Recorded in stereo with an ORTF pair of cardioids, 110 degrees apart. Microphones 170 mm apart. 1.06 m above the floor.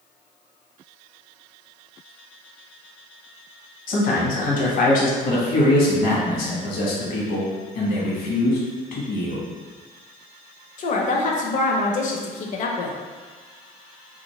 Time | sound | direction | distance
3.9 | a man speaking | 55° left | 0.9 m
5.2 | a man speaking | 70° left | 1.1 m
10.8 | a woman speaking | 50° left | 0.6 m